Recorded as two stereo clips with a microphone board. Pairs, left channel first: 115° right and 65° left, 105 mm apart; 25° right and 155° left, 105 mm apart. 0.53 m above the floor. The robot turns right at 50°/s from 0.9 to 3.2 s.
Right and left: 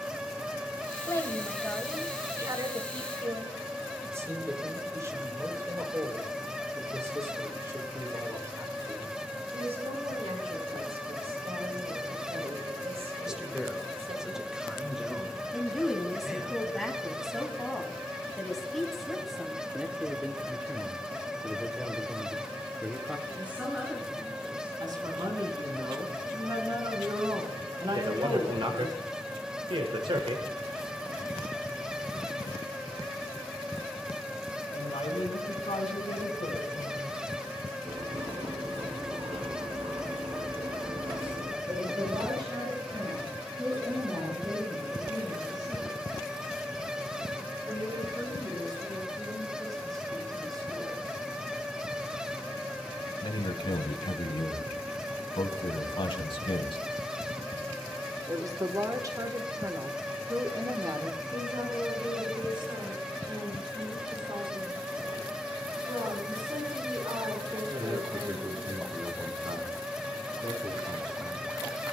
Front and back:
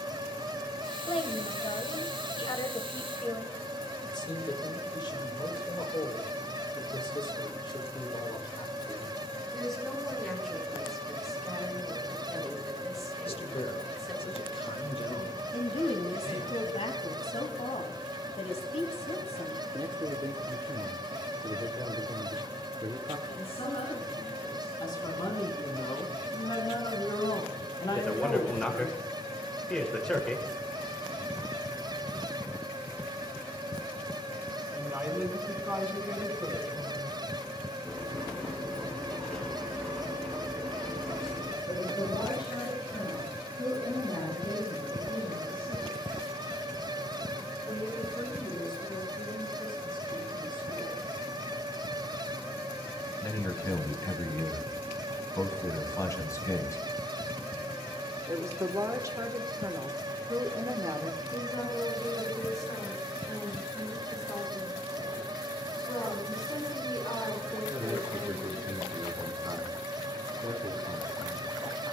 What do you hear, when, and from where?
1.1 s a woman speaking: 55° right, 2.5 m; by 3.6 s 50° left, 2.5 m
4.0 s a man speaking: 10° left, 2.5 m
9.5 s a woman speaking: 65° left, 6.5 m
13.2 s a man speaking: 15° right, 2.5 m
15.5 s a woman speaking: 25° right, 3.5 m
19.7 s a man speaking: 145° left, 1.5 m
23.3 s a woman speaking: 10° right, 6.5 m
24.8 s a woman speaking: 25° left, 5 m
27.9 s a man speaking: 55° left, 2.0 m
34.7 s a woman speaking: 125° right, 4.5 m
37.9 s writing: 60° left, 6 m
41.6 s a woman speaking: 20° left, 9.5 m
47.7 s a woman speaking: 15° left, 8 m
53.2 s a man speaking: 80° right, 3 m
58.3 s a woman speaking: 110° left, 1.9 m
61.3 s a woman speaking: 30° left, 7 m
67.7 s a man speaking: 90° left, 4 m